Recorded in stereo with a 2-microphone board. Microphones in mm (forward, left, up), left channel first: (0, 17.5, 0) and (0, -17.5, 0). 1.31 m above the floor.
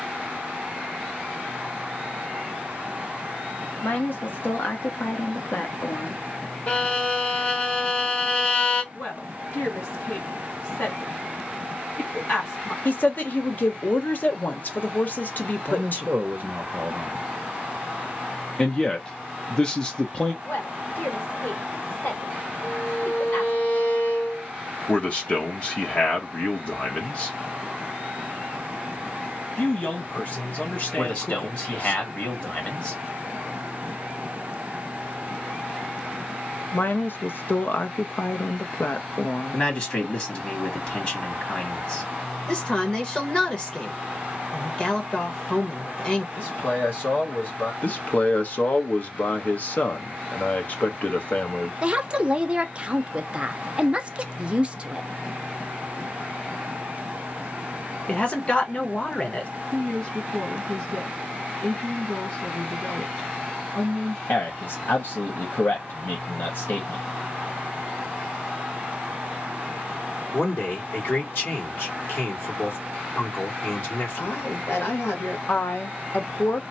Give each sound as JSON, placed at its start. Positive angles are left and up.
{"t": 3.8, "sound": "a woman speaking", "side_deg": 60, "distance_m": 0.9}
{"t": 6.7, "sound": "a violin", "side_deg": 35, "distance_m": 0.8}
{"t": 8.9, "sound": "a woman speaking", "side_deg": 65, "distance_m": 2.0}
{"t": 12.8, "sound": "a woman speaking", "side_deg": 50, "distance_m": 0.8}
{"t": 15.7, "sound": "a man speaking", "side_deg": -40, "distance_m": 0.6}
{"t": 18.6, "sound": "a man speaking", "side_deg": 20, "distance_m": 0.5}
{"t": 20.4, "sound": "a woman speaking", "side_deg": 70, "distance_m": 1.4}
{"t": 22.6, "sound": "a violin", "side_deg": 60, "distance_m": 1.6}
{"t": 24.9, "sound": "a man speaking", "side_deg": 40, "distance_m": 0.9}
{"t": 29.6, "sound": "a man speaking", "side_deg": 40, "distance_m": 0.9}
{"t": 31.0, "sound": "a man speaking", "side_deg": 35, "distance_m": 1.8}
{"t": 36.7, "sound": "a woman speaking", "side_deg": 60, "distance_m": 0.5}
{"t": 39.5, "sound": "a man speaking", "side_deg": 30, "distance_m": 1.8}
{"t": 42.5, "sound": "a woman speaking", "side_deg": 25, "distance_m": 1.2}
{"t": 46.4, "sound": "a man speaking", "side_deg": 70, "distance_m": 2.0}
{"t": 47.8, "sound": "a man speaking", "side_deg": 45, "distance_m": 0.8}
{"t": 51.8, "sound": "a woman speaking", "side_deg": -30, "distance_m": 0.6}
{"t": 58.1, "sound": "a man speaking", "side_deg": 30, "distance_m": 1.1}
{"t": 59.7, "sound": "a woman speaking", "side_deg": 20, "distance_m": 1.4}
{"t": 64.3, "sound": "a man speaking", "side_deg": 70, "distance_m": 1.0}
{"t": 70.3, "sound": "a man speaking", "side_deg": 50, "distance_m": 1.8}
{"t": 74.2, "sound": "a woman speaking", "side_deg": 70, "distance_m": 1.5}
{"t": 75.5, "sound": "a woman speaking", "side_deg": 60, "distance_m": 0.8}